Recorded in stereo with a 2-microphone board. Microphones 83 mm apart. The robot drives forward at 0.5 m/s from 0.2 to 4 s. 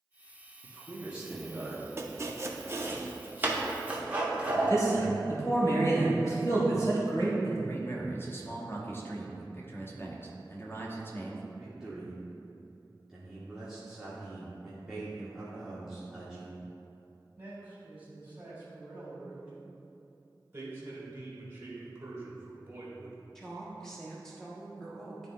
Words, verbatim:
Interesting. Uh, This night, the poor Merry Inn was filled with such great. The Green River is a small rocky stream with picturesque banks and derives its name from victory. Then he blessed Sani and paid him Abraham's adieu. Next is the sarsaparilla root. Things had indeed been shaped in Persia for boyhood. Chalk, sandstone, or oak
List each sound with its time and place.
0.6 s a man speaking: 15° right (ahead or behind), 1.0 m
2.0 s chopping: 30° right (ahead or behind), 0.6 m; by 4.8 s 20° right (ahead or behind), 1.0 m
4.5 s a man speaking: 40° left (ahead or behind), 2 m
7.7 s a man speaking: 25° left (ahead or behind), 0.9 m
11.5 s a man speaking: 5° right (ahead or behind), 1.0 m
17.4 s a man speaking: 15° right (ahead or behind), 2 m
20.5 s a man speaking: 30° right (ahead or behind), 1.7 m
23.4 s a woman speaking: 5° left (ahead or behind), 1.3 m